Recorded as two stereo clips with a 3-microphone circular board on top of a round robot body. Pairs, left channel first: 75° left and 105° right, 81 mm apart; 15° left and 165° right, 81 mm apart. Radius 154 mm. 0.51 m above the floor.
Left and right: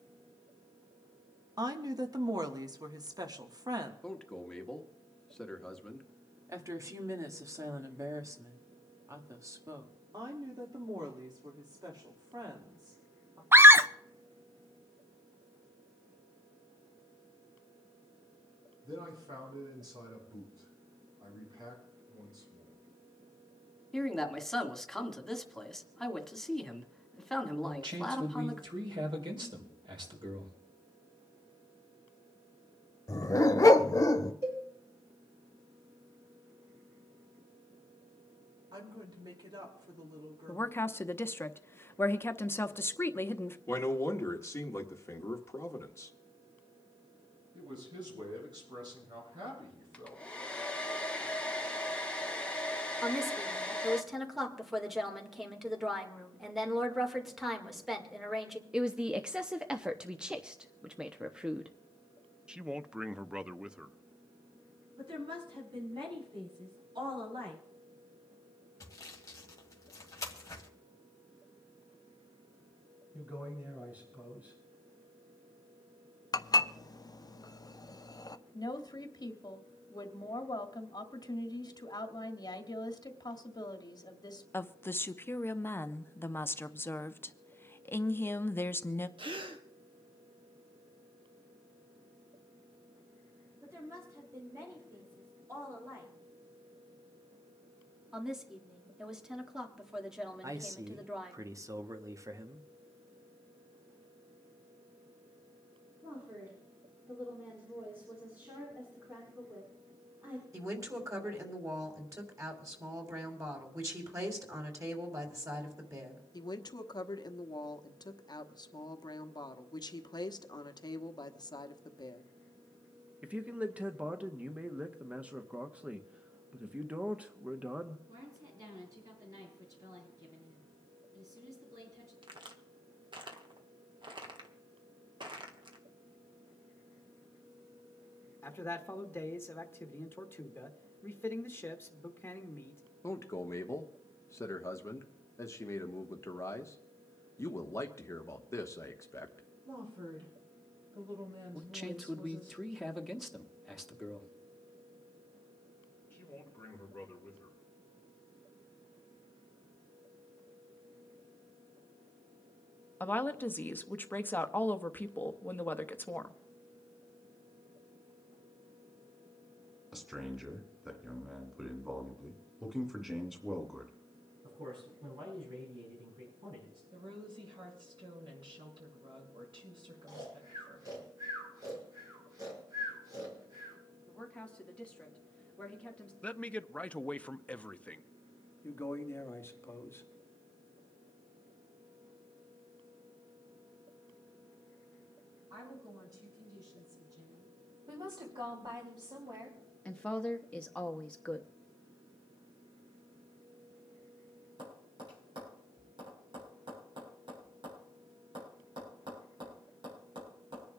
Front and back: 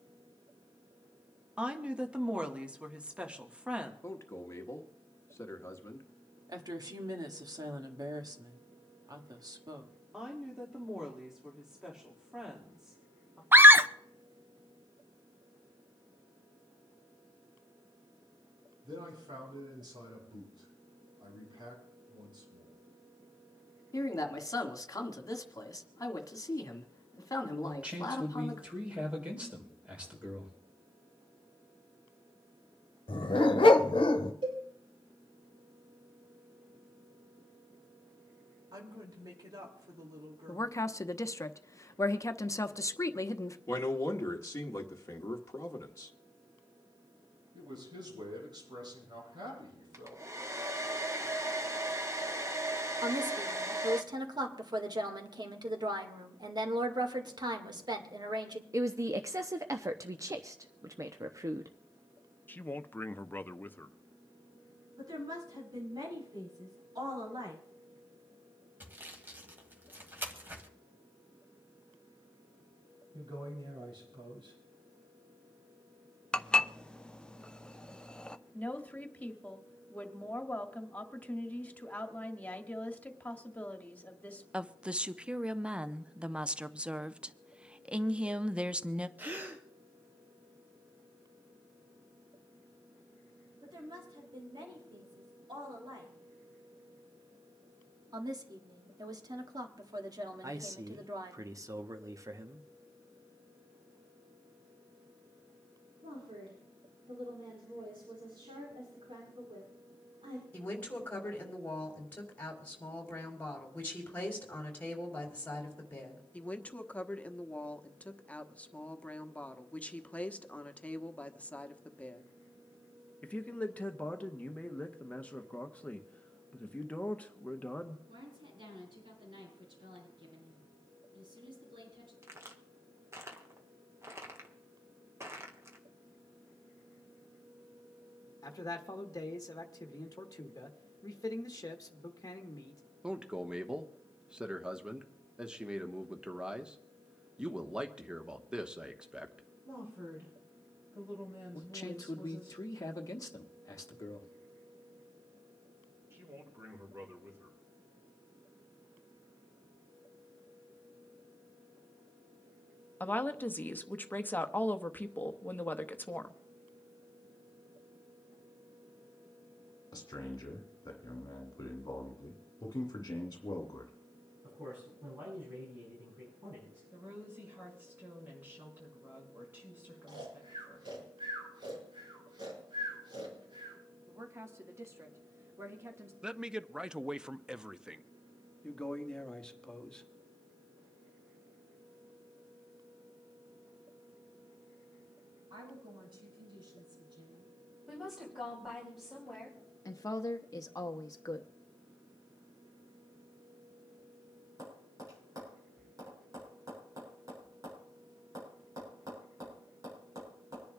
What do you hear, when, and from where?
1.6 s a woman speaking: 95° right, 1.4 m
4.0 s a man speaking: 5° right, 1.3 m
6.5 s a woman speaking: 145° right, 1.8 m
10.1 s a woman speaking: 85° right, 2.0 m
13.5 s a scream: 130° right, 0.7 m
18.8 s a man speaking: 140° right, 7 m
23.9 s a man speaking: 10° right, 1.8 m
27.6 s a man speaking: 90° right, 4 m
33.1 s a dog barking: 25° left, 1.0 m
34.4 s a cowbell: 160° right, 8.5 m
38.7 s a woman speaking: 130° right, 2.5 m
40.5 s a woman speaking: 30° left, 1.0 m
43.7 s a man speaking: 40° left, 1.3 m
47.5 s a man speaking: 135° right, 10 m
49.9 s a hair dryer: 150° left, 1.3 m
53.0 s a woman speaking: 165° left, 1.8 m
58.7 s a woman speaking: straight behind, 0.8 m
62.5 s a man speaking: 30° right, 0.7 m
65.0 s a woman speaking: 125° right, 8.5 m
68.8 s sawing: 130° left, 1.6 m
73.1 s a man speaking: 175° right, 3.5 m
76.3 s dishes clattering: 90° left, 0.8 m
78.5 s a woman speaking: 85° left, 1.8 m
84.5 s a woman speaking: 125° left, 0.8 m
89.2 s a gasp: 95° right, 1.4 m
93.6 s a woman speaking: 160° right, 4 m
98.1 s a woman speaking: 175° left, 1.9 m
100.4 s a man speaking: 135° right, 1.1 m
106.0 s a woman speaking: 170° right, 7 m
110.5 s a woman speaking: 55° right, 3.5 m
116.3 s a woman speaking: 85° left, 1.2 m
123.2 s a man speaking: 45° right, 1.0 m
128.1 s a woman speaking: 150° right, 8 m
132.2 s a crack: 110° right, 1.6 m
138.4 s a man speaking: 20° left, 1.3 m
143.0 s a man speaking: 120° left, 1.2 m
149.7 s a woman speaking: 105° right, 3 m
151.5 s a man speaking: 15° right, 1.2 m
156.1 s a man speaking: 140° left, 2 m
163.0 s a woman speaking: 45° left, 1.1 m
169.9 s a man speaking: 25° right, 2 m
174.4 s a man speaking: 110° right, 8 m
176.9 s a woman speaking: 100° right, 6 m
180.1 s snoring: 150° right, 5.5 m
184.1 s a woman speaking: 145° left, 1.5 m
186.2 s a man speaking: 125° left, 0.7 m
188.6 s a man speaking: 85° left, 1.4 m
195.5 s a woman speaking: 150° right, 6.5 m
197.9 s a woman speaking: 80° right, 3 m
199.8 s a woman speaking: 5° left, 0.9 m
204.6 s tapping: 120° right, 7 m